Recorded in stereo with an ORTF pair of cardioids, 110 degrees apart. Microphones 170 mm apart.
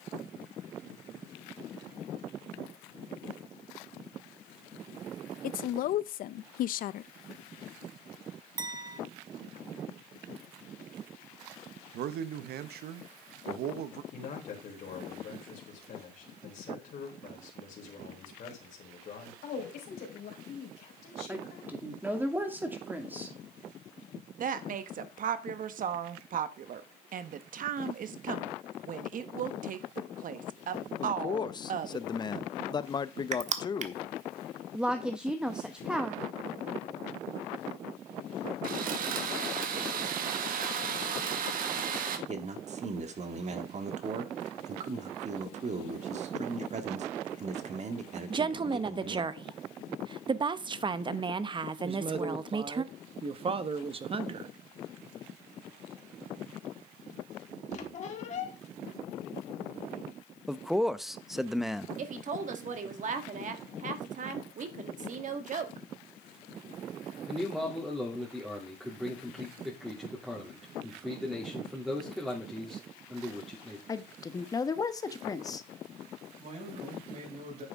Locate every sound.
5.4 s a woman speaking: 60° left, 0.6 m
8.6 s a clink: 25° right, 0.9 m
11.9 s a man speaking: 70° right, 0.8 m
14.1 s a man speaking: 50° left, 4 m
19.4 s a woman speaking: 65° left, 4 m
21.3 s a woman speaking: 10° right, 2.5 m
24.4 s a woman speaking: 55° right, 1.2 m
31.0 s a man speaking: 25° left, 0.6 m
33.3 s crushing: 45° right, 1.3 m
34.7 s a woman speaking: 5° right, 0.9 m
38.6 s sawing: 60° right, 1.3 m
42.3 s a man speaking: 40° right, 1.8 m
48.3 s a woman speaking: 30° right, 0.8 m
51.8 s a man speaking: 35° right, 1.2 m
57.7 s a squeak: 40° left, 1.9 m
60.5 s a man speaking: straight ahead, 0.7 m
62.0 s a woman speaking: 50° right, 1.7 m
67.3 s a man speaking: 5° right, 2.5 m
73.9 s a woman speaking: 20° left, 1.1 m
76.4 s a man speaking: 55° right, 6.5 m